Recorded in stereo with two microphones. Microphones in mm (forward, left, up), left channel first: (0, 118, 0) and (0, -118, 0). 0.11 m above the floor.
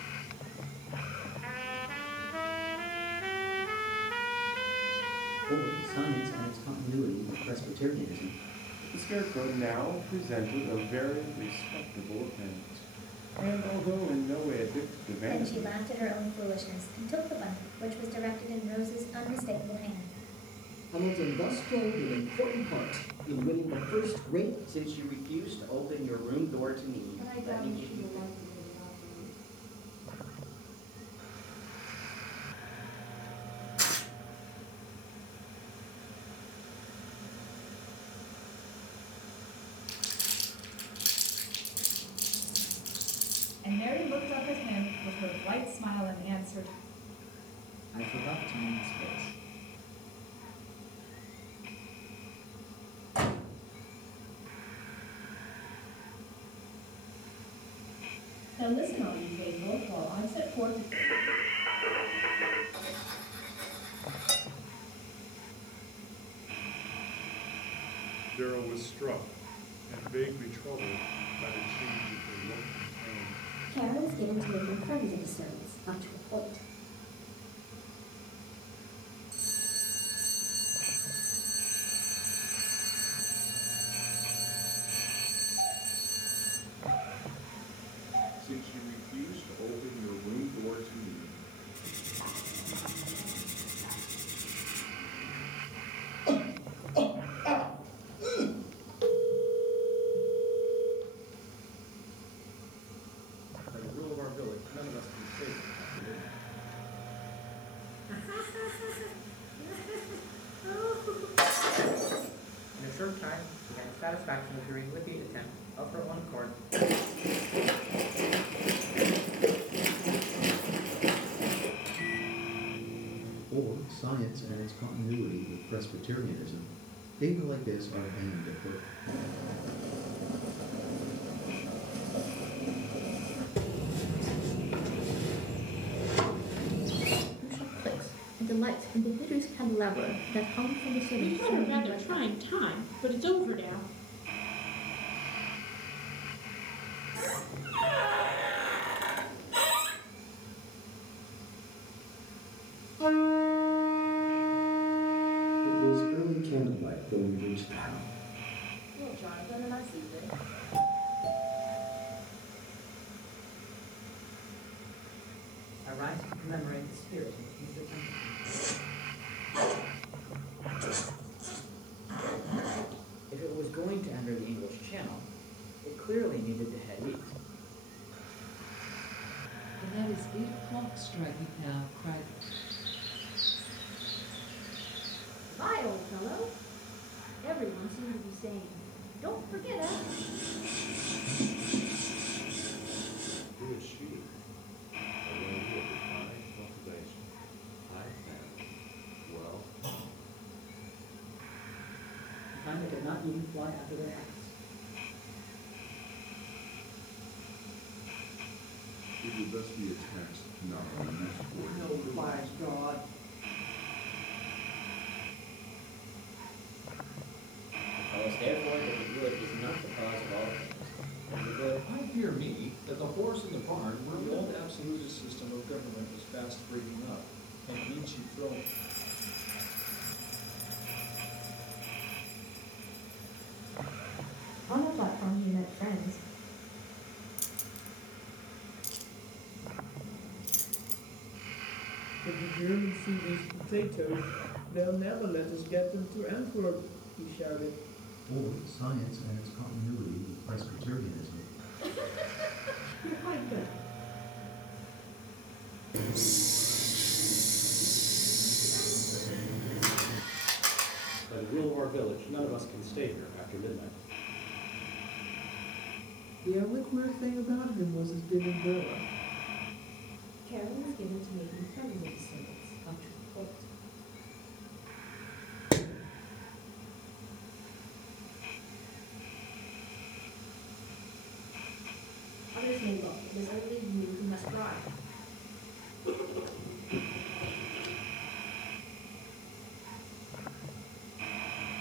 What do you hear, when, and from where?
1.4 s a trumpet: centre (ahead or behind), 0.7 m
5.5 s a man speaking: 65° right (ahead or behind), 4 m
8.9 s a man speaking: 5° right (ahead or behind), 1.7 m
15.3 s a woman speaking: centre (ahead or behind), 2.5 m
20.9 s a man speaking: 40° left (ahead or behind), 2.5 m
24.7 s a man speaking: 60° right (ahead or behind), 3.5 m
27.2 s a woman speaking: 55° right (ahead or behind), 3.5 m
33.8 s tearing paper: 80° right, 1.0 m
39.9 s crumpling: 70° left (ahead or behind), 2.5 m
43.6 s a woman speaking: 65° right (ahead or behind), 3 m
47.9 s a man speaking: 50° left (ahead or behind), 2 m
53.1 s a gunshot: 80° right, 3.5 m
58.6 s a woman speaking: 20° left (ahead or behind), 3 m
60.9 s singing: 10° left (ahead or behind), 1.6 m
62.7 s cutlery clinking: 70° right (ahead or behind), 4.5 m
68.4 s a man speaking: centre (ahead or behind), 1.5 m
73.7 s a woman speaking: 45° right (ahead or behind), 4.5 m
79.3 s a bell: 65° right (ahead or behind), 4.5 m
85.6 s a doorbell: 55° right (ahead or behind), 4.5 m
88.4 s a man speaking: 65° right (ahead or behind), 4 m
91.8 s cutlery clinking: 35° left (ahead or behind), 0.9 m
96.3 s a shout: 35° left (ahead or behind), 3 m
99.0 s a phone ringing: 65° right (ahead or behind), 1.9 m
103.7 s a man speaking: 15° right (ahead or behind), 1.4 m
108.1 s laughter: 10° right (ahead or behind), 1.1 m
111.4 s breaking glass: 60° right (ahead or behind), 3 m
112.8 s a man speaking: 10° left (ahead or behind), 1.8 m
116.7 s a rattle: 35° right (ahead or behind), 1.1 m
121.8 s a microwave: 50° right (ahead or behind), 2 m
123.5 s a man speaking: 35° right (ahead or behind), 1.3 m
129.1 s boiling: 70° right (ahead or behind), 2 m
133.6 s a bird: 50° left (ahead or behind), 3 m
137.4 s a woman speaking: 10° left (ahead or behind), 1.5 m
141.2 s a woman speaking: 25° left (ahead or behind), 1.3 m
147.2 s a squeak: 60° left (ahead or behind), 2 m
153.0 s a flute: 10° left (ahead or behind), 0.9 m
155.6 s a man speaking: 65° right (ahead or behind), 3.5 m
159.0 s a woman speaking: 65° right (ahead or behind), 4 m
160.7 s a doorbell: 20° right (ahead or behind), 3 m
165.8 s a man speaking: 40° right (ahead or behind), 5 m
168.4 s a zipper: 65° right (ahead or behind), 4 m
173.3 s a man speaking: 10° right (ahead or behind), 2 m
179.8 s a woman speaking: 30° left (ahead or behind), 1.7 m
182.4 s a bird: 30° left (ahead or behind), 2.5 m
185.5 s a woman speaking: 5° right (ahead or behind), 1.8 m
189.8 s scissors: 30° right (ahead or behind), 3 m
193.6 s a man speaking: 30° left (ahead or behind), 1.9 m
199.8 s a clunk: 45° left (ahead or behind), 2.5 m
202.5 s a man speaking: 50° right (ahead or behind), 2.5 m
209.2 s a man speaking: 25° right (ahead or behind), 1.2 m
211.7 s a woman speaking: 35° right (ahead or behind), 3 m
218.0 s a man speaking: 55° right (ahead or behind), 3.5 m
221.8 s a man speaking: 55° right (ahead or behind), 4 m
224.2 s a man speaking: 20° left (ahead or behind), 1.8 m
228.7 s keys jangling: 25° left (ahead or behind), 1.0 m
234.7 s a woman speaking: 50° left (ahead or behind), 2.5 m
237.4 s keys jangling: 25° left (ahead or behind), 0.8 m
242.2 s a woman speaking: 35° left (ahead or behind), 1.7 m
248.3 s a man speaking: 70° left (ahead or behind), 3 m
251.5 s a giggle: 20° left (ahead or behind), 1.7 m
255.9 s a hiss: 60° right (ahead or behind), 0.6 m
259.8 s a camera shutter: 75° right (ahead or behind), 1.8 m
261.3 s a man speaking: 30° left (ahead or behind), 2 m
266.4 s a woman speaking: 20° right (ahead or behind), 1.2 m
270.5 s a woman speaking: 40° right (ahead or behind), 3 m
275.7 s hammering: 20° left (ahead or behind), 1.9 m
282.5 s a woman speaking: 65° right (ahead or behind), 3 m
286.1 s writing: 65° left (ahead or behind), 0.9 m